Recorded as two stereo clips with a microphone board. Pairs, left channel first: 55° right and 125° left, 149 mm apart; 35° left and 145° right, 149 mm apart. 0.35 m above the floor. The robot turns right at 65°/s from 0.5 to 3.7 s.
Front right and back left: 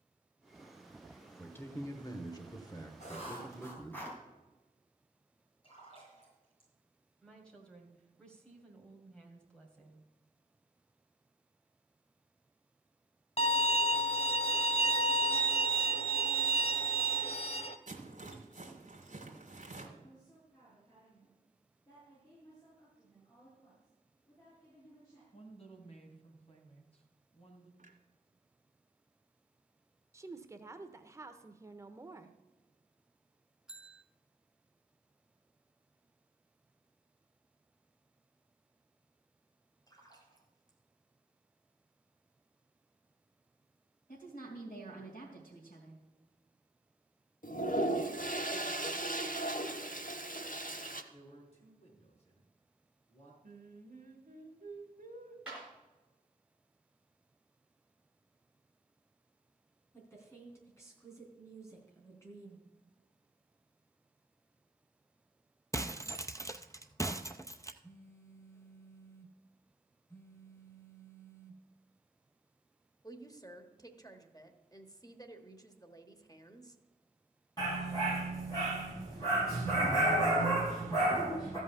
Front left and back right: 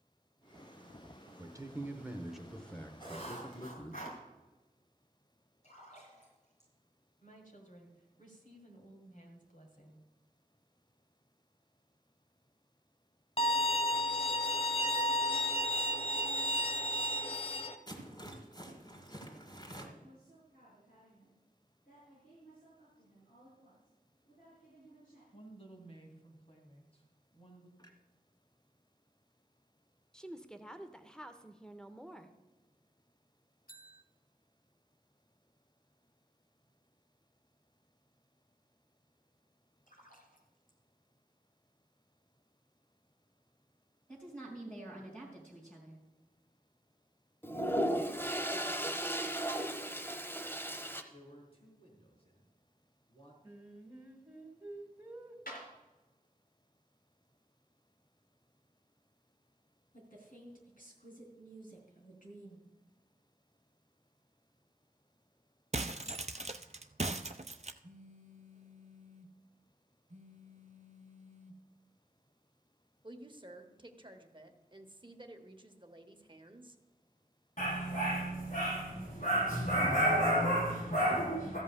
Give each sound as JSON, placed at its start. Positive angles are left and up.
{"t": 1.4, "sound": "a man speaking", "azimuth_deg": -120, "distance_m": 0.9}
{"t": 3.0, "sound": "writing", "azimuth_deg": -25, "distance_m": 3.5}
{"t": 5.6, "sound": "a splash", "azimuth_deg": -5, "distance_m": 6.5}
{"t": 7.2, "sound": "a woman speaking", "azimuth_deg": 25, "distance_m": 2.5}
{"t": 13.4, "sound": "a violin", "azimuth_deg": -15, "distance_m": 0.8}
{"t": 17.9, "sound": "a rattle", "azimuth_deg": 95, "distance_m": 1.9}
{"t": 20.0, "sound": "a woman speaking", "azimuth_deg": 10, "distance_m": 7.0}
{"t": 25.3, "sound": "a woman speaking", "azimuth_deg": -10, "distance_m": 2.5}
{"t": 27.8, "sound": "a clunk", "azimuth_deg": 95, "distance_m": 1.5}
{"t": 30.1, "sound": "a woman speaking", "azimuth_deg": 110, "distance_m": 0.8}
{"t": 33.7, "sound": "a bell", "azimuth_deg": 40, "distance_m": 0.8}
{"t": 39.9, "sound": "a splash", "azimuth_deg": 10, "distance_m": 2.0}
{"t": 44.1, "sound": "a woman speaking", "azimuth_deg": -40, "distance_m": 3.0}
{"t": 47.4, "sound": "a toilet flushing", "azimuth_deg": -40, "distance_m": 0.9}
{"t": 51.1, "sound": "a man speaking", "azimuth_deg": -15, "distance_m": 4.5}
{"t": 53.4, "sound": "singing", "azimuth_deg": 140, "distance_m": 1.6}
{"t": 55.5, "sound": "a clap", "azimuth_deg": 45, "distance_m": 4.0}
{"t": 59.9, "sound": "a woman speaking", "azimuth_deg": 15, "distance_m": 3.5}
{"t": 65.7, "sound": "breaking glass", "azimuth_deg": -120, "distance_m": 0.6}
{"t": 67.8, "sound": "a phone buzzing", "azimuth_deg": -125, "distance_m": 0.7}
{"t": 73.0, "sound": "a woman speaking", "azimuth_deg": -110, "distance_m": 1.1}
{"t": 77.6, "sound": "a dog barking", "azimuth_deg": 10, "distance_m": 7.5}